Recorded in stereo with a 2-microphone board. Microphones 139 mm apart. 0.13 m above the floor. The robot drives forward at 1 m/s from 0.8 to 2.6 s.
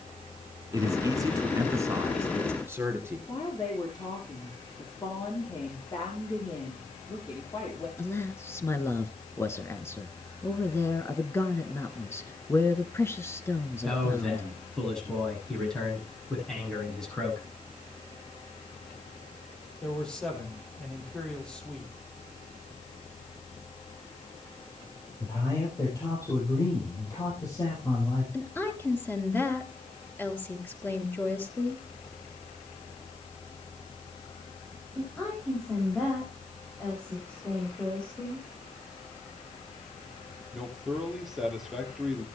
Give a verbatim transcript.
It is easy to emphasize its absurdity. While they were talking, the fawn came bounding in, looking quite wet. Alas, my love, was her answer, over there are the Garnet Mountains, where the precious stones are found. Oh, then, foolish boy, he returned, with anger in his croak. There were seven, an imperial suite. But high up their tops were green and caught the saffron light. And I can send that, Elsie exclaimed joyously. And I can send that, Elsie exclaimed joyously. No thoroughly satisfactory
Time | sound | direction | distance
0.7 | a man speaking | 25° right (ahead or behind) | 1.8 m
3.3 | a woman speaking | 30° left (ahead or behind) | 4.5 m
8.0 | a man speaking | 20° left (ahead or behind) | 1.5 m
13.8 | a man speaking | 5° left (ahead or behind) | 7.5 m
19.8 | a man speaking | 5° left (ahead or behind) | 4.5 m
25.2 | a man speaking | 25° left (ahead or behind) | 4.5 m
28.3 | a woman speaking | 15° left (ahead or behind) | 2.5 m
35.0 | a woman speaking | 5° left (ahead or behind) | 6 m
40.5 | a man speaking | 5° right (ahead or behind) | 3 m